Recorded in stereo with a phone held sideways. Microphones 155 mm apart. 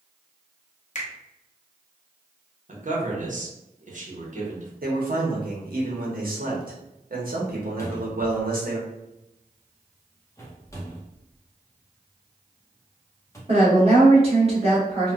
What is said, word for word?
A governess, if she were given to... They were fine looking, even when they slept, and some people never look well unless they are... But I will now return to that part of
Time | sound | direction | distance
0.9 | a finger snap | 50° left (ahead or behind) | 0.7 m
2.7 | a man speaking | 55° right (ahead or behind) | 1.0 m
4.8 | a man speaking | 70° right (ahead or behind) | 1.1 m
7.8 | a cupboard door | 20° left (ahead or behind) | 0.9 m
13.5 | a woman speaking | 40° right (ahead or behind) | 1.6 m